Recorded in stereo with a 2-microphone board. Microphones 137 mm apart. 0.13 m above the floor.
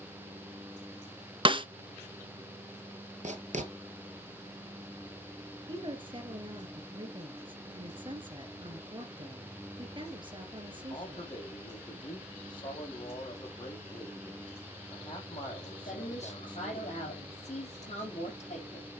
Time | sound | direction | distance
1.4 | a snare drum | 40° right (ahead or behind) | 0.7 m
3.2 | writing | 60° right (ahead or behind) | 1.7 m
5.7 | a woman speaking | 35° right (ahead or behind) | 2 m
10.9 | a man speaking | 35° left (ahead or behind) | 5 m
15.8 | a woman speaking | 55° left (ahead or behind) | 4.5 m